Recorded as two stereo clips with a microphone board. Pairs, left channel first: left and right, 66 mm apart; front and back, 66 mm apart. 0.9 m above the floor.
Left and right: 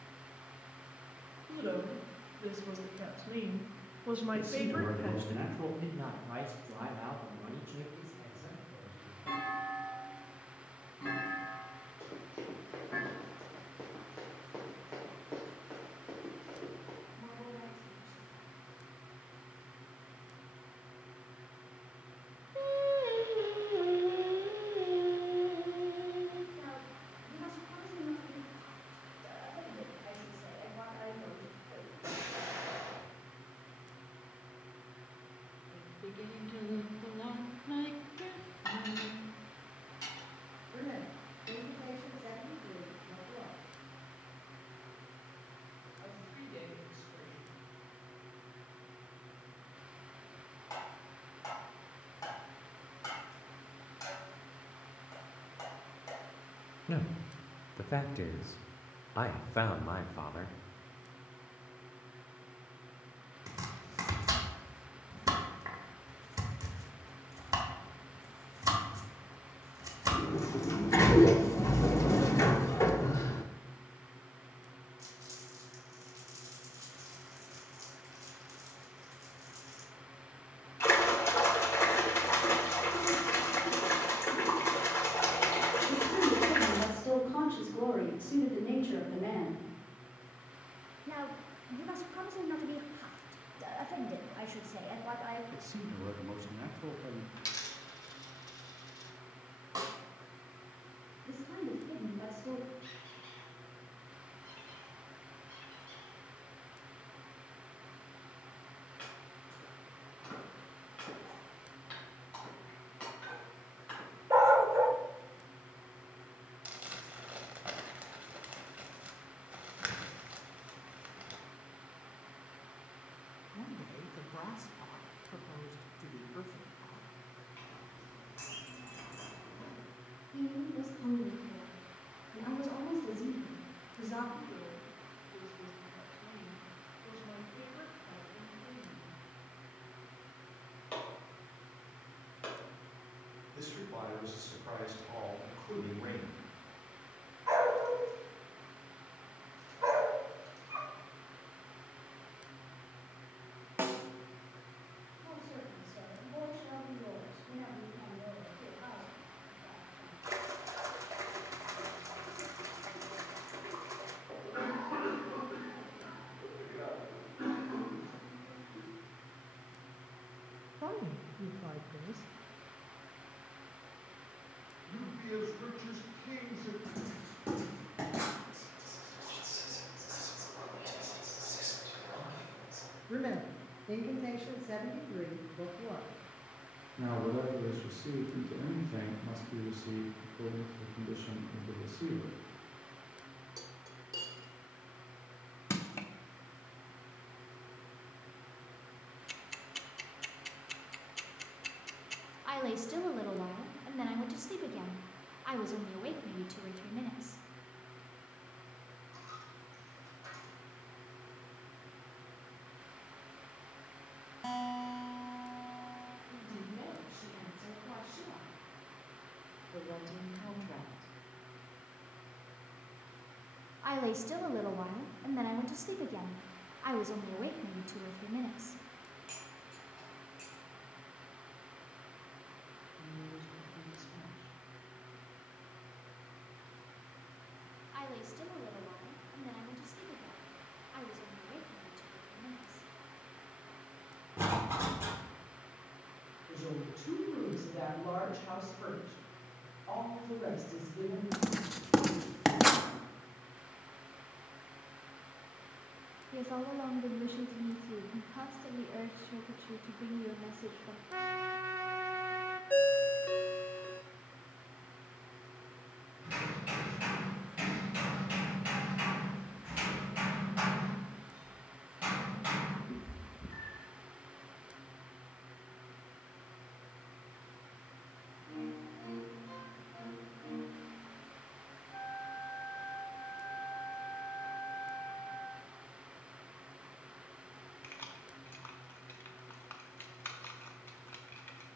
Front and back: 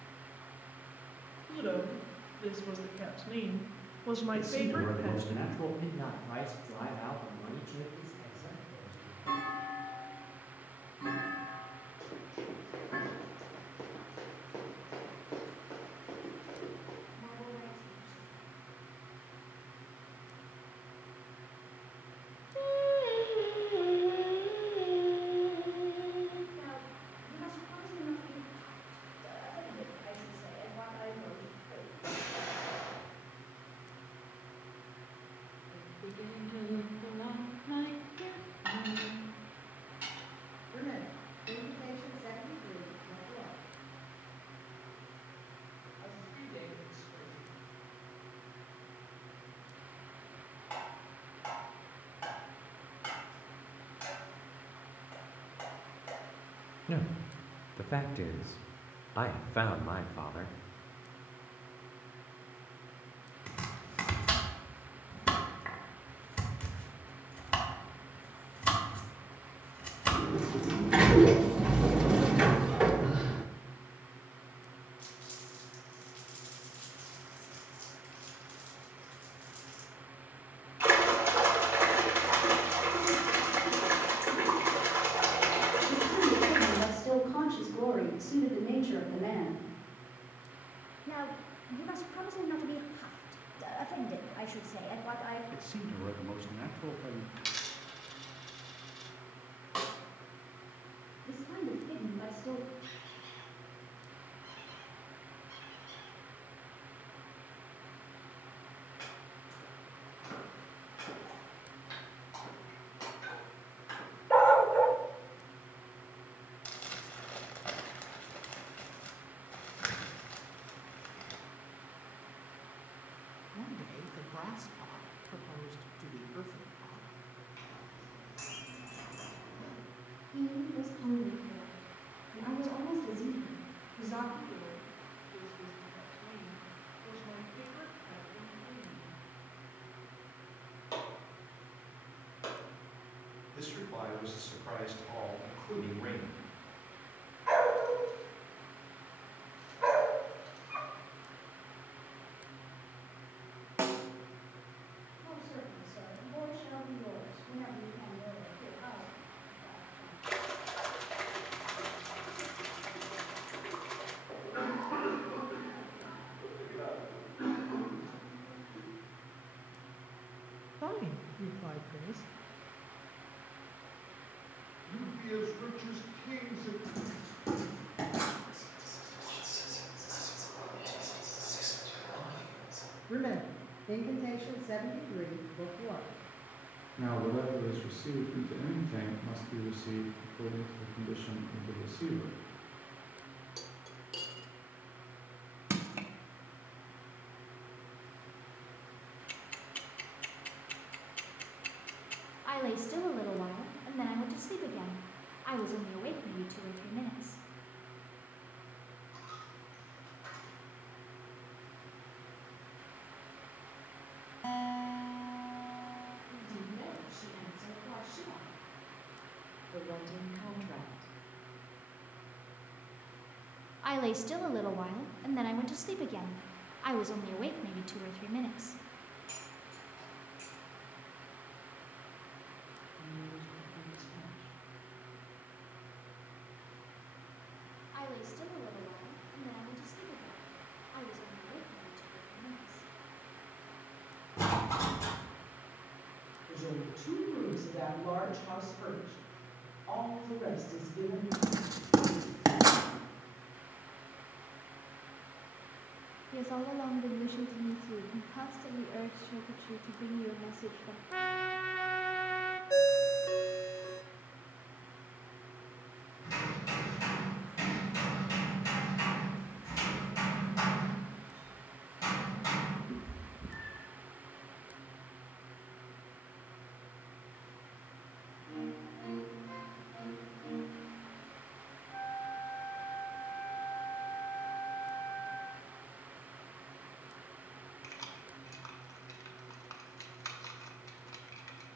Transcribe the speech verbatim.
Pluto, this was the cat's name, was my To see favorite where the pet. most natural midnight lights drive out the morning chickens and sunflowers do. Marble lights are so pretty. Now, you know, surprisingly enough, you t- attended, I should say, at what I've heard, uh, It's beginning to look a lot like Christmas. Remember, invitation seventy-three, level up. A three-day excursion. No, the fact is, I have found my father. The pretty hidden but still conscious glory suited the nature of the man. Now, you must promise me not to be huffed, uh, offended, I should say, at what I've. It seemed to her the most natural thing. This kind of hidden but still. One day, the brass pot proposed to the earthen pot. He was hungry for it, and I was almost as eager. Za- Pluto, this was the cat's name, was my favorite pet when playing. This reply was a surprise to all, including Raymond. Most certainly, sir. The boy shall be yours whenever you can build a good house for him. That shall. Fine, replied Grace. You'd be as rich as kings if. Remember, incantation seventy-three, book one. Now, whatever is received into anything must be received according to the condition of the receiver. I lay still a little while, and then I went to sleep again. I was only awake maybe two or three minutes. Indeed, no, she answered. Why should I? The renting contract. I lay still a little while, and then I went to sleep again. I was only awake maybe two or three minutes. The mail was quickly dispatched. I lay still a little while, and then I went to sleep again. I was only awake maybe two or three minutes. There's only two rooms in that large house furnished. All the rest is given. He has all along been wishing to meet you and constantly urged Chokachu to bring you a message from.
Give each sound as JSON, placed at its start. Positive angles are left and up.
{"t": 1.5, "sound": "a woman speaking", "azimuth_deg": -75, "distance_m": 1.9}
{"t": 4.3, "sound": "a man speaking", "azimuth_deg": -30, "distance_m": 1.9}
{"t": 5.8, "sound": "a man speaking", "azimuth_deg": -40, "distance_m": 1.0}
{"t": 8.0, "sound": "a man speaking", "azimuth_deg": 45, "distance_m": 2.5}
{"t": 9.3, "sound": "a clunk", "azimuth_deg": 20, "distance_m": 4.0}
{"t": 12.0, "sound": "running footsteps", "azimuth_deg": 40, "distance_m": 2.5}
{"t": 17.1, "sound": "a woman speaking", "azimuth_deg": -40, "distance_m": 3.0}
{"t": 22.6, "sound": "singing", "azimuth_deg": -45, "distance_m": 0.7}
{"t": 26.5, "sound": "a woman speaking", "azimuth_deg": -45, "distance_m": 4.0}
{"t": 32.0, "sound": "an explosion", "azimuth_deg": -45, "distance_m": 2.0}
{"t": 35.7, "sound": "singing", "azimuth_deg": 25, "distance_m": 0.7}
{"t": 38.2, "sound": "dishes clattering", "azimuth_deg": 120, "distance_m": 1.4}
{"t": 40.7, "sound": "a woman speaking", "azimuth_deg": -60, "distance_m": 3.0}
{"t": 46.0, "sound": "a woman speaking", "azimuth_deg": 30, "distance_m": 3.5}
{"t": 50.7, "sound": "tapping", "azimuth_deg": 60, "distance_m": 3.0}
{"t": 56.9, "sound": "a man speaking", "azimuth_deg": 45, "distance_m": 0.5}
{"t": 63.5, "sound": "chopping", "azimuth_deg": -70, "distance_m": 1.2}
{"t": 70.1, "sound": "a sliding door", "azimuth_deg": 110, "distance_m": 0.6}
{"t": 75.0, "sound": "crumpling", "azimuth_deg": -65, "distance_m": 2.0}
{"t": 80.8, "sound": "a splash", "azimuth_deg": 130, "distance_m": 0.9}
{"t": 85.8, "sound": "a woman speaking", "azimuth_deg": 30, "distance_m": 3.5}
{"t": 91.1, "sound": "a woman speaking", "azimuth_deg": -45, "distance_m": 1.0}
{"t": 95.5, "sound": "a man speaking", "azimuth_deg": -105, "distance_m": 0.7}
{"t": 97.4, "sound": "a dropped coin", "azimuth_deg": 85, "distance_m": 1.1}
{"t": 99.8, "sound": "a snare drum", "azimuth_deg": -85, "distance_m": 1.2}
{"t": 101.2, "sound": "a woman speaking", "azimuth_deg": -45, "distance_m": 1.8}
{"t": 102.8, "sound": "a squeak", "azimuth_deg": 20, "distance_m": 4.0}
{"t": 109.0, "sound": "chopping", "azimuth_deg": 15, "distance_m": 4.0}
{"t": 114.3, "sound": "a dog barking", "azimuth_deg": -60, "distance_m": 0.8}
{"t": 116.7, "sound": "crumpling", "azimuth_deg": -45, "distance_m": 0.8}
{"t": 123.5, "sound": "a woman speaking", "azimuth_deg": 95, "distance_m": 0.8}
{"t": 127.6, "sound": "a clink", "azimuth_deg": 35, "distance_m": 2.5}
{"t": 130.3, "sound": "a woman speaking", "azimuth_deg": 80, "distance_m": 2.0}
{"t": 134.3, "sound": "a woman speaking", "azimuth_deg": 60, "distance_m": 2.0}
{"t": 140.9, "sound": "chopping", "azimuth_deg": 20, "distance_m": 3.5}
{"t": 143.5, "sound": "a man speaking", "azimuth_deg": -70, "distance_m": 2.5}
{"t": 147.5, "sound": "a dog barking", "azimuth_deg": -100, "distance_m": 1.2}
{"t": 153.8, "sound": "a snare drum", "azimuth_deg": -135, "distance_m": 0.7}
{"t": 155.2, "sound": "a woman speaking", "azimuth_deg": -50, "distance_m": 3.0}
{"t": 160.2, "sound": "a splash", "azimuth_deg": -80, "distance_m": 0.5}
{"t": 164.3, "sound": "a cough", "azimuth_deg": -40, "distance_m": 4.0}
{"t": 170.8, "sound": "a woman speaking", "azimuth_deg": -95, "distance_m": 0.6}
{"t": 174.9, "sound": "a man speaking", "azimuth_deg": -50, "distance_m": 3.5}
{"t": 176.8, "sound": "writing", "azimuth_deg": -25, "distance_m": 3.5}
{"t": 178.5, "sound": "whispering", "azimuth_deg": -35, "distance_m": 3.0}
{"t": 183.1, "sound": "a woman speaking", "azimuth_deg": -30, "distance_m": 0.9}
{"t": 187.0, "sound": "a man speaking", "azimuth_deg": -75, "distance_m": 1.6}
{"t": 193.6, "sound": "cutlery clinking", "azimuth_deg": -95, "distance_m": 1.1}
{"t": 195.7, "sound": "crushing", "azimuth_deg": 135, "distance_m": 0.6}
{"t": 199.3, "sound": "ticking", "azimuth_deg": 5, "distance_m": 0.5}
{"t": 202.4, "sound": "a woman speaking", "azimuth_deg": -15, "distance_m": 0.7}
{"t": 209.1, "sound": "a dropped coin", "azimuth_deg": -55, "distance_m": 2.5}
{"t": 214.4, "sound": "a guitar", "azimuth_deg": 5, "distance_m": 0.8}
{"t": 216.3, "sound": "a woman speaking", "azimuth_deg": 25, "distance_m": 3.0}
{"t": 219.7, "sound": "a woman speaking", "azimuth_deg": 65, "distance_m": 1.7}
{"t": 223.8, "sound": "a woman speaking", "azimuth_deg": -100, "distance_m": 0.6}
{"t": 229.3, "sound": "cutlery clinking", "azimuth_deg": -15, "distance_m": 3.5}
{"t": 233.0, "sound": "a woman speaking", "azimuth_deg": 65, "distance_m": 1.3}
{"t": 237.9, "sound": "a woman speaking", "azimuth_deg": -10, "distance_m": 1.1}
{"t": 244.4, "sound": "a zipper", "azimuth_deg": -40, "distance_m": 1.6}
{"t": 246.5, "sound": "a woman speaking", "azimuth_deg": 45, "distance_m": 2.5}
{"t": 251.3, "sound": "writing", "azimuth_deg": 180, "distance_m": 0.6}
{"t": 256.3, "sound": "a woman speaking", "azimuth_deg": -45, "distance_m": 0.8}
{"t": 261.1, "sound": "a trumpet", "azimuth_deg": -70, "distance_m": 0.6}
{"t": 262.7, "sound": "a ringtone", "azimuth_deg": 20, "distance_m": 0.6}
{"t": 266.2, "sound": "hammering", "azimuth_deg": -25, "distance_m": 4.0}
{"t": 272.9, "sound": "a cat meowing", "azimuth_deg": 85, "distance_m": 1.4}
{"t": 278.5, "sound": "a violin", "azimuth_deg": -50, "distance_m": 3.0}
{"t": 281.9, "sound": "a flute", "azimuth_deg": 40, "distance_m": 0.7}
{"t": 287.8, "sound": "keys jangling", "azimuth_deg": 35, "distance_m": 0.8}